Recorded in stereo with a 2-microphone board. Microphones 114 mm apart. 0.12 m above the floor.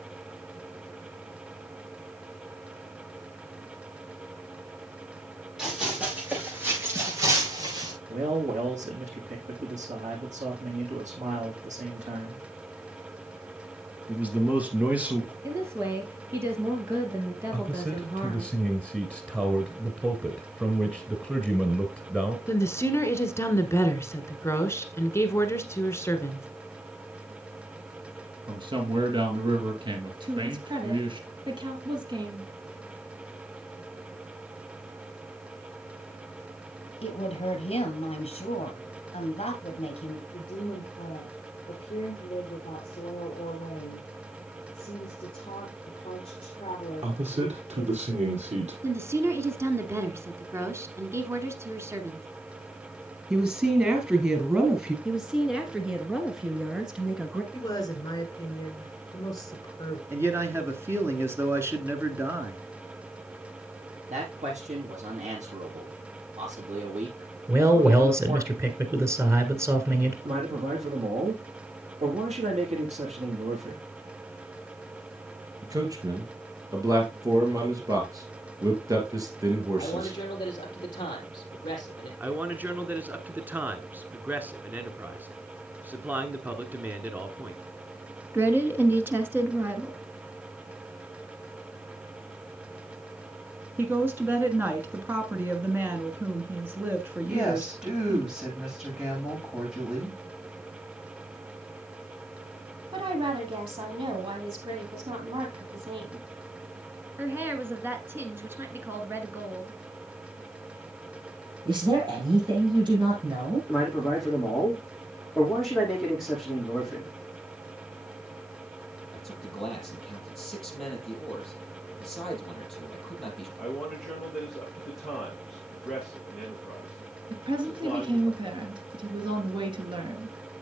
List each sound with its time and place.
5.6 s running footsteps: 5° right (ahead or behind), 7 m; by 7.9 s 35° right (ahead or behind), 5.5 m
8.1 s a man speaking: 75° right (ahead or behind), 4.5 m
14.1 s a man speaking: 10° right (ahead or behind), 2 m
15.4 s a woman speaking: 20° right (ahead or behind), 2.5 m
17.5 s a man speaking: 10° right (ahead or behind), 1.3 m
22.5 s a woman speaking: 20° left (ahead or behind), 1.2 m
28.5 s a man speaking: 40° right (ahead or behind), 2.5 m
30.2 s a woman speaking: 40° right (ahead or behind), 2.5 m
37.0 s a woman speaking: 55° left (ahead or behind), 2.5 m
40.3 s a woman speaking: 45° left (ahead or behind), 2 m
47.0 s a man speaking: 65° right (ahead or behind), 3.5 m
48.8 s a woman speaking: 20° right (ahead or behind), 1.2 m
53.3 s a woman speaking: 15° right (ahead or behind), 1.8 m
55.0 s a woman speaking: 5° right (ahead or behind), 1.4 m
57.5 s a woman speaking: 30° left (ahead or behind), 2.0 m
60.1 s a man speaking: 20° right (ahead or behind), 1.4 m
64.1 s a man speaking: 75° right (ahead or behind), 4 m
67.5 s a man speaking: 25° right (ahead or behind), 1.6 m
70.2 s a man speaking: 65° right (ahead or behind), 3.5 m
75.6 s a man speaking: 30° right (ahead or behind), 2 m
79.8 s a man speaking: 40° left (ahead or behind), 4 m
82.2 s a man speaking: 15° right (ahead or behind), 1.1 m
88.3 s a woman speaking: 15° right (ahead or behind), 1.1 m
93.8 s a woman speaking: 15° right (ahead or behind), 1.3 m
97.2 s a woman speaking: 5° right (ahead or behind), 7 m
102.9 s a woman speaking: 50° right (ahead or behind), 3.5 m
107.2 s a woman speaking: 15° right (ahead or behind), 1.3 m
111.7 s a man speaking: 40° right (ahead or behind), 6 m
113.7 s a man speaking: centre (ahead or behind), 6.5 m
119.1 s a man speaking: 5° left (ahead or behind), 4 m
123.6 s a man speaking: 5° right (ahead or behind), 6 m
127.3 s a woman speaking: 40° right (ahead or behind), 2.0 m